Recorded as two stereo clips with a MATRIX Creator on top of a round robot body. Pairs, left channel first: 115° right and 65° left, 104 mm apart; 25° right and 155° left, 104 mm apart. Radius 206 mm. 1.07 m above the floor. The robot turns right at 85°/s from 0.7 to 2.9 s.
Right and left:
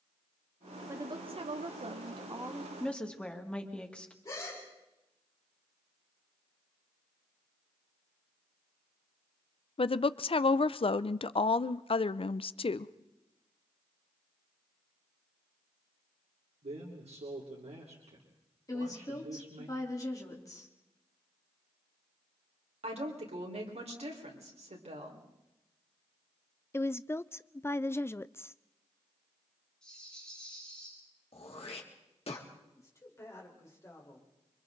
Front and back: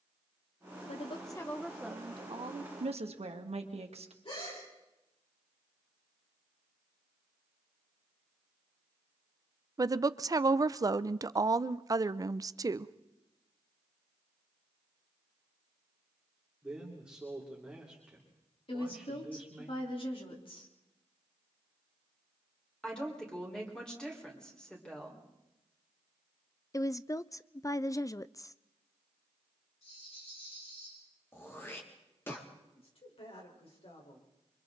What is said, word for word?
But the books have overflowed into all Missus Ware might be excused. But the books have overflowed into all the other rooms too. Then the Sultan asked him, It was built by the Jesuits. I don't think it will make much difference, said Belle. It was built by the Jesuits. It's too bad of Gustavo.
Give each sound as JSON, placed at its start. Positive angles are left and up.
{"t": 0.9, "sound": "a woman speaking", "azimuth_deg": 0, "distance_m": 1.0}
{"t": 2.8, "sound": "a woman speaking", "azimuth_deg": 160, "distance_m": 2.5}
{"t": 4.2, "sound": "a gasp", "azimuth_deg": -55, "distance_m": 8.0}
{"t": 9.8, "sound": "a woman speaking", "azimuth_deg": -145, "distance_m": 0.6}
{"t": 16.6, "sound": "a man speaking", "azimuth_deg": 75, "distance_m": 3.0}
{"t": 18.7, "sound": "a woman speaking", "azimuth_deg": -55, "distance_m": 4.0}
{"t": 22.8, "sound": "a woman speaking", "azimuth_deg": 60, "distance_m": 4.5}
{"t": 26.7, "sound": "a woman speaking", "azimuth_deg": -60, "distance_m": 0.6}
{"t": 29.8, "sound": "a rattle", "azimuth_deg": -30, "distance_m": 9.0}
{"t": 31.3, "sound": "throat clearing", "azimuth_deg": -90, "distance_m": 3.0}
{"t": 32.8, "sound": "a woman speaking", "azimuth_deg": -50, "distance_m": 4.5}